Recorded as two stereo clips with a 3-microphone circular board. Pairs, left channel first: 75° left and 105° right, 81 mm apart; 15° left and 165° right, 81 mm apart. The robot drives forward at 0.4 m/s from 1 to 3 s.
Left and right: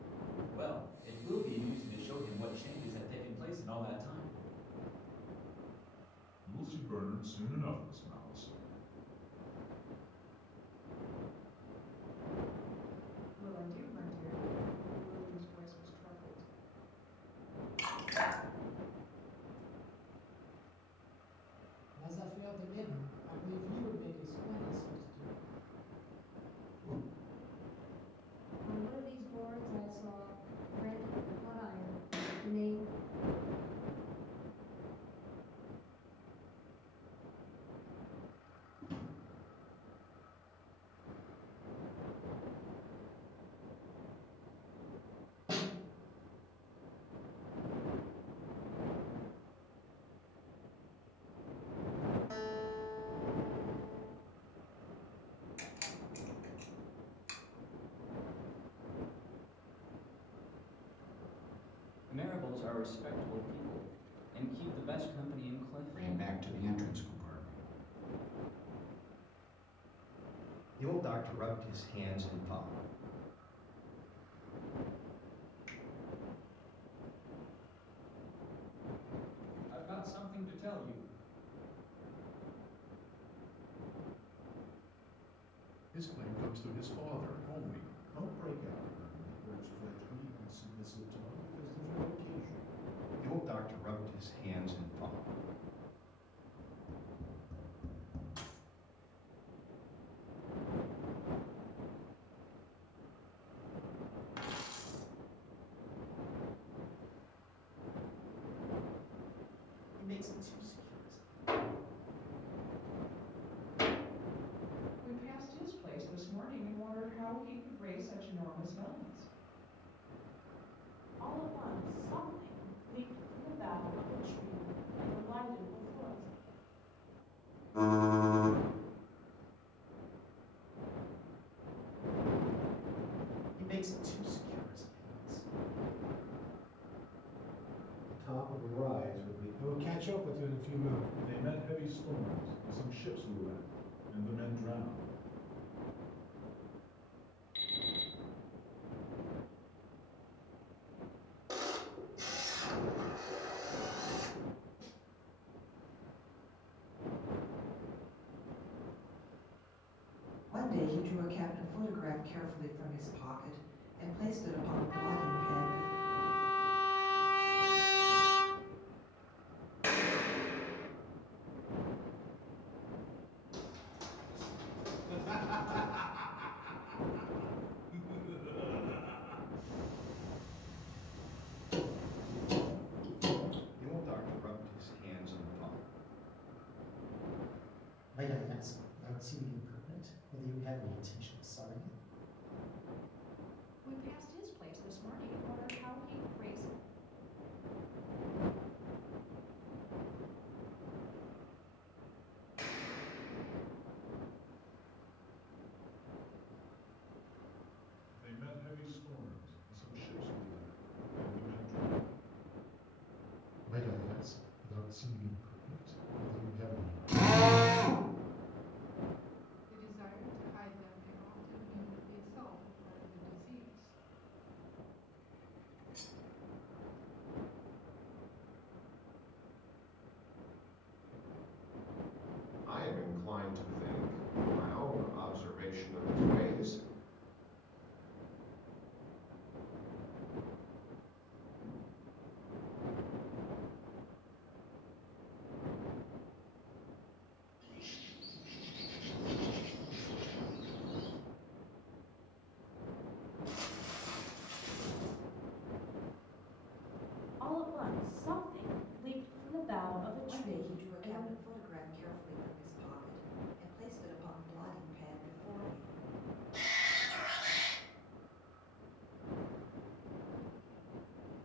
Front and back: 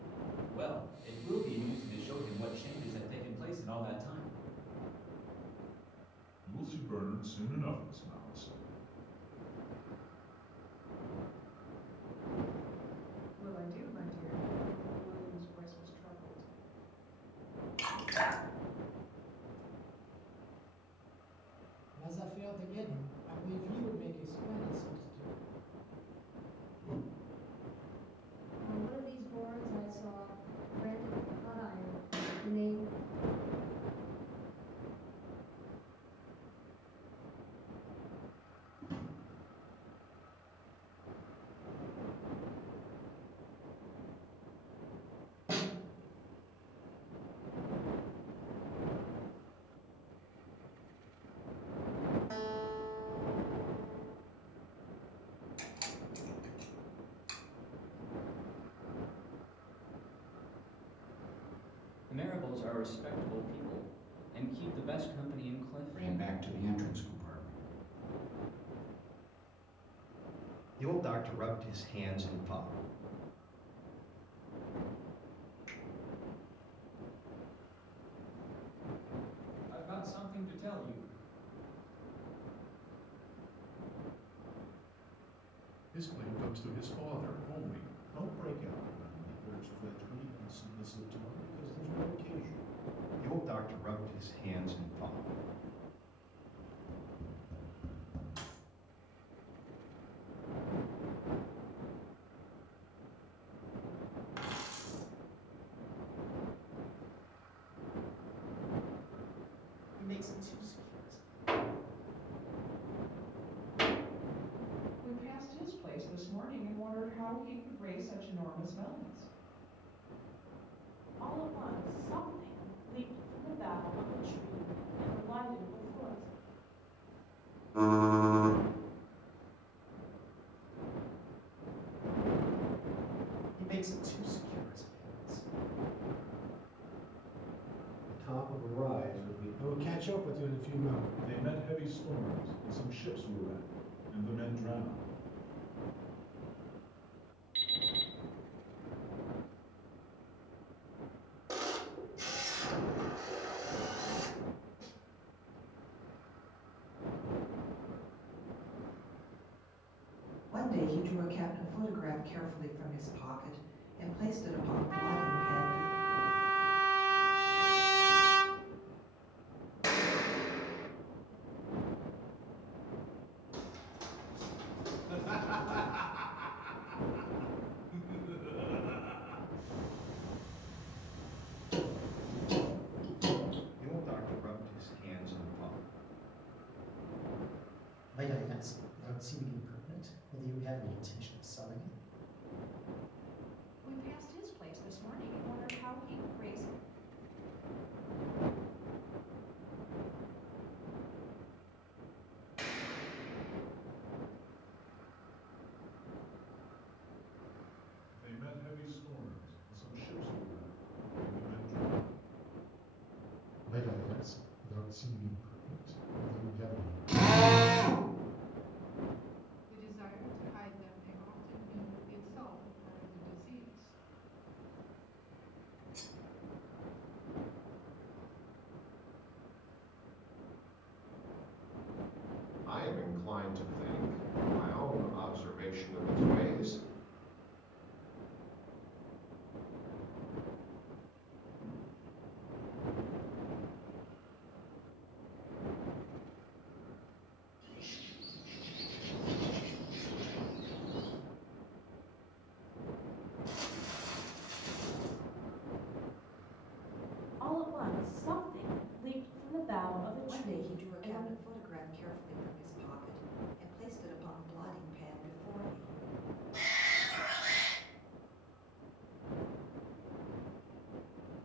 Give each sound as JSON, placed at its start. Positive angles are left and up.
{"t": 0.5, "sound": "a man speaking", "azimuth_deg": -105, "distance_m": 1.4}
{"t": 6.5, "sound": "a man speaking", "azimuth_deg": -45, "distance_m": 1.3}
{"t": 13.4, "sound": "a woman speaking", "azimuth_deg": -120, "distance_m": 1.4}
{"t": 17.8, "sound": "dripping", "azimuth_deg": 45, "distance_m": 0.8}
{"t": 22.0, "sound": "a man speaking", "azimuth_deg": 85, "distance_m": 1.5}
{"t": 26.8, "sound": "a whoosh", "azimuth_deg": -65, "distance_m": 0.6}
{"t": 28.6, "sound": "a woman speaking", "azimuth_deg": -170, "distance_m": 1.3}
{"t": 32.1, "sound": "a gunshot", "azimuth_deg": 165, "distance_m": 0.6}
{"t": 38.8, "sound": "a drawer", "azimuth_deg": -135, "distance_m": 1.5}
{"t": 45.5, "sound": "a snare drum", "azimuth_deg": -120, "distance_m": 1.0}
{"t": 52.3, "sound": "a guitar", "azimuth_deg": -135, "distance_m": 0.6}
{"t": 55.6, "sound": "a camera shutter", "azimuth_deg": -165, "distance_m": 0.9}
{"t": 62.1, "sound": "a man speaking", "azimuth_deg": 125, "distance_m": 1.2}
{"t": 65.9, "sound": "a man speaking", "azimuth_deg": -175, "distance_m": 1.3}
{"t": 70.8, "sound": "a man speaking", "azimuth_deg": 115, "distance_m": 1.1}
{"t": 75.7, "sound": "a finger snap", "azimuth_deg": -145, "distance_m": 1.6}
{"t": 79.7, "sound": "a man speaking", "azimuth_deg": -155, "distance_m": 1.9}
{"t": 85.9, "sound": "a man speaking", "azimuth_deg": 140, "distance_m": 1.1}
{"t": 88.1, "sound": "a man speaking", "azimuth_deg": 90, "distance_m": 1.4}
{"t": 93.2, "sound": "a man speaking", "azimuth_deg": -175, "distance_m": 1.9}
{"t": 96.6, "sound": "tapping", "azimuth_deg": 80, "distance_m": 1.0}
{"t": 98.4, "sound": "a dropped coin", "azimuth_deg": -140, "distance_m": 1.6}
{"t": 104.4, "sound": "a dropped coin", "azimuth_deg": -120, "distance_m": 0.7}
{"t": 110.0, "sound": "a man speaking", "azimuth_deg": -145, "distance_m": 1.8}
{"t": 111.5, "sound": "hammering", "azimuth_deg": 110, "distance_m": 0.7}
{"t": 115.0, "sound": "a woman speaking", "azimuth_deg": -175, "distance_m": 1.7}
{"t": 121.2, "sound": "a woman speaking", "azimuth_deg": -135, "distance_m": 1.5}
{"t": 127.7, "sound": "typing on a keyboard", "azimuth_deg": 125, "distance_m": 0.7}
{"t": 133.6, "sound": "a man speaking", "azimuth_deg": 175, "distance_m": 2.0}
{"t": 138.1, "sound": "a man speaking", "azimuth_deg": -115, "distance_m": 1.6}
{"t": 139.6, "sound": "a man speaking", "azimuth_deg": -50, "distance_m": 1.0}
{"t": 141.2, "sound": "a man speaking", "azimuth_deg": 75, "distance_m": 1.2}
{"t": 147.6, "sound": "an alarm clock", "azimuth_deg": 125, "distance_m": 1.0}
{"t": 151.5, "sound": "a camera shutter", "azimuth_deg": -135, "distance_m": 0.5}
{"t": 154.8, "sound": "a snare drum", "azimuth_deg": -150, "distance_m": 1.1}
{"t": 160.5, "sound": "a woman speaking", "azimuth_deg": 170, "distance_m": 1.6}
{"t": 164.9, "sound": "a trumpet", "azimuth_deg": 135, "distance_m": 0.5}
{"t": 169.8, "sound": "an explosion", "azimuth_deg": 20, "distance_m": 0.5}
{"t": 173.5, "sound": "footsteps", "azimuth_deg": -100, "distance_m": 0.6}
{"t": 175.1, "sound": "laughter", "azimuth_deg": -155, "distance_m": 1.1}
{"t": 179.6, "sound": "ticking", "azimuth_deg": 160, "distance_m": 1.3}
{"t": 181.7, "sound": "ticking", "azimuth_deg": -155, "distance_m": 1.2}
{"t": 183.8, "sound": "a man speaking", "azimuth_deg": -155, "distance_m": 1.5}
{"t": 188.1, "sound": "a man speaking", "azimuth_deg": 115, "distance_m": 1.5}
{"t": 193.8, "sound": "a woman speaking", "azimuth_deg": -145, "distance_m": 0.9}
{"t": 195.7, "sound": "a finger snap", "azimuth_deg": 105, "distance_m": 0.7}
{"t": 202.6, "sound": "an explosion", "azimuth_deg": 105, "distance_m": 1.4}
{"t": 208.1, "sound": "a man speaking", "azimuth_deg": 160, "distance_m": 1.8}
{"t": 213.7, "sound": "a man speaking", "azimuth_deg": -40, "distance_m": 1.1}
{"t": 217.1, "sound": "a drill", "azimuth_deg": -120, "distance_m": 0.6}
{"t": 219.7, "sound": "a woman speaking", "azimuth_deg": -135, "distance_m": 1.0}
{"t": 225.9, "sound": "cutlery clinking", "azimuth_deg": 145, "distance_m": 1.2}
{"t": 232.7, "sound": "a man speaking", "azimuth_deg": -125, "distance_m": 1.3}
{"t": 236.1, "sound": "a whoosh", "azimuth_deg": 180, "distance_m": 0.7}
{"t": 241.6, "sound": "a whoosh", "azimuth_deg": -170, "distance_m": 1.4}
{"t": 247.6, "sound": "a bird", "azimuth_deg": 180, "distance_m": 1.9}
{"t": 253.4, "sound": "crumpling", "azimuth_deg": -140, "distance_m": 1.6}
{"t": 257.4, "sound": "a woman speaking", "azimuth_deg": -170, "distance_m": 1.0}
{"t": 260.3, "sound": "a woman speaking", "azimuth_deg": -105, "distance_m": 0.8}
{"t": 266.5, "sound": "a shout", "azimuth_deg": 160, "distance_m": 1.9}